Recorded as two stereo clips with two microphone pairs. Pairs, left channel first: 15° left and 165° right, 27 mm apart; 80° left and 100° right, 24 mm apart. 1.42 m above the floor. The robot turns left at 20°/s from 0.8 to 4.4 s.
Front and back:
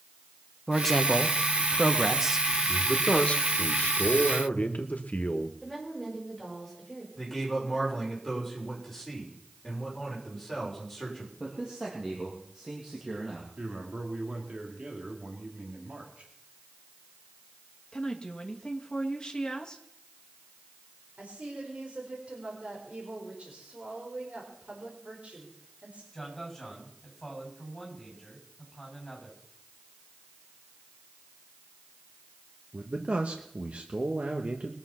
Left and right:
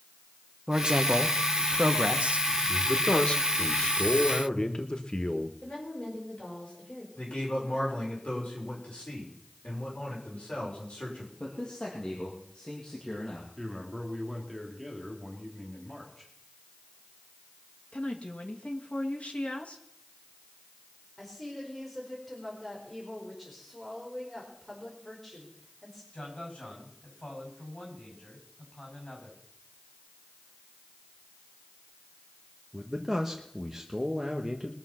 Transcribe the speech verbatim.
For example, progress. The tusk and stole out into the field. The men were mending the dolls appeared. They gave up marveling at those who went to see, and went on it themselves in search of. But this second eagle seems secure enough. You remember we went there together one evening in March. Can I do anything for you? She asked. I see that he is a victim of that evil which is swallowing up public virtue. And Jean Valjean had fallen from one danger upon another. With the tusk, we stole out into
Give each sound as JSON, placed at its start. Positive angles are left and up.
{"t": 0.7, "sound": "a man speaking", "azimuth_deg": -60, "distance_m": 1.0}
{"t": 2.7, "sound": "a man speaking", "azimuth_deg": 60, "distance_m": 1.4}
{"t": 5.6, "sound": "a woman speaking", "azimuth_deg": 110, "distance_m": 6.5}
{"t": 7.2, "sound": "a man speaking", "azimuth_deg": 105, "distance_m": 5.5}
{"t": 11.4, "sound": "a man speaking", "azimuth_deg": 130, "distance_m": 2.5}
{"t": 13.6, "sound": "a man speaking", "azimuth_deg": 165, "distance_m": 3.0}
{"t": 17.9, "sound": "a woman speaking", "azimuth_deg": 75, "distance_m": 1.7}
{"t": 21.2, "sound": "a woman speaking", "azimuth_deg": 165, "distance_m": 4.5}
{"t": 26.1, "sound": "a man speaking", "azimuth_deg": 95, "distance_m": 7.0}
{"t": 32.7, "sound": "a man speaking", "azimuth_deg": 175, "distance_m": 1.2}